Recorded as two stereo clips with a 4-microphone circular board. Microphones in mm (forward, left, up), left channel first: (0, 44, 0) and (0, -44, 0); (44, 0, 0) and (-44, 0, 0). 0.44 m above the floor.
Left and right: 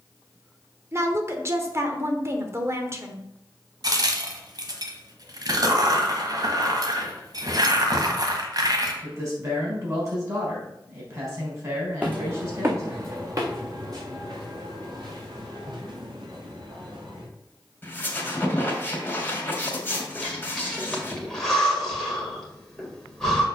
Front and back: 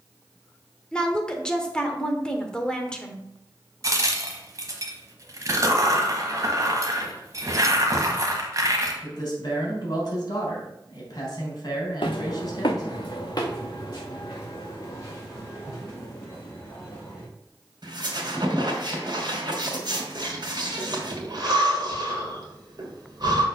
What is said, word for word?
Now look at just that one thing of the lantern. With this baron dwelt his daughter, a passing fair and gracious damsel.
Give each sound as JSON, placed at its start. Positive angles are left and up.
{"t": 0.9, "sound": "a woman speaking", "azimuth_deg": -70, "distance_m": 1.0}
{"t": 3.8, "sound": "a crack", "azimuth_deg": -130, "distance_m": 1.3}
{"t": 9.0, "sound": "a man speaking", "azimuth_deg": -40, "distance_m": 3.5}
{"t": 12.0, "sound": "footsteps", "azimuth_deg": -20, "distance_m": 1.5}
{"t": 17.8, "sound": "a squeak", "azimuth_deg": 155, "distance_m": 2.0}
{"t": 20.1, "sound": "breathing", "azimuth_deg": 175, "distance_m": 1.8}